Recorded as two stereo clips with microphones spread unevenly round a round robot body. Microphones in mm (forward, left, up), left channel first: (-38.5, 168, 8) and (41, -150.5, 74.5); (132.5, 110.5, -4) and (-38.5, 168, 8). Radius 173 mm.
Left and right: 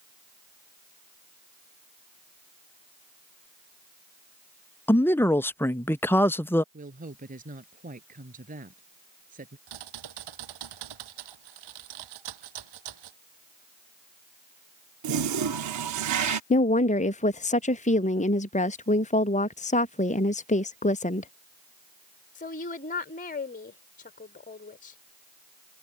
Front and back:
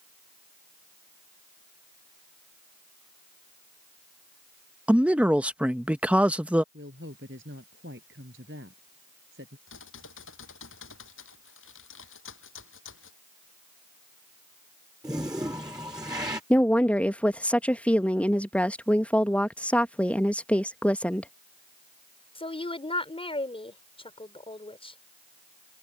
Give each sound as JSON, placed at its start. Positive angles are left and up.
{"t": 4.9, "sound": "a man speaking", "azimuth_deg": 80}
{"t": 6.7, "sound": "a woman speaking", "azimuth_deg": -145}
{"t": 9.7, "sound": "typing on a keyboard", "azimuth_deg": -60}
{"t": 15.0, "sound": "a toilet flushing", "azimuth_deg": -120}
{"t": 16.5, "sound": "a woman speaking", "azimuth_deg": 60}
{"t": 22.4, "sound": "a woman speaking", "azimuth_deg": 40}